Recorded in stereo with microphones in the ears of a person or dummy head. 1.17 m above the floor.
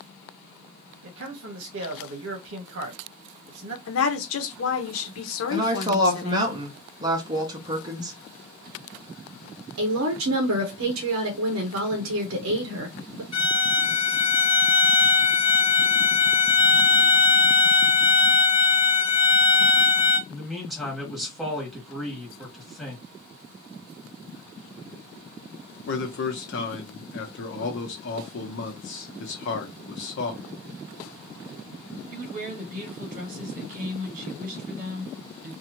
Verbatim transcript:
It comes from the scales of a European carp. It's not, and that is just why you should be sorry and for him. And I fell off the mountain, laughed Walter Perkins. A large number of patriotic women volunteered to aid her. In the meantime, it was folly to grieve or to think. For the first time, after all those awful months, his heart was softened. He would wear the beautiful dresses that came when she wished for them,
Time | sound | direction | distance
1.0 | a man speaking | 70° right (ahead or behind) | 0.9 m
3.9 | a woman speaking | 70° left (ahead or behind) | 0.9 m
5.5 | a woman speaking | 20° right (ahead or behind) | 0.8 m
9.8 | a woman speaking | 75° right (ahead or behind) | 0.6 m
13.3 | a violin | 25° left (ahead or behind) | 1.8 m
20.3 | a man speaking | centre (ahead or behind) | 1.3 m
25.9 | a man speaking | 65° left (ahead or behind) | 1.0 m
32.1 | a woman speaking | 50° right (ahead or behind) | 1.4 m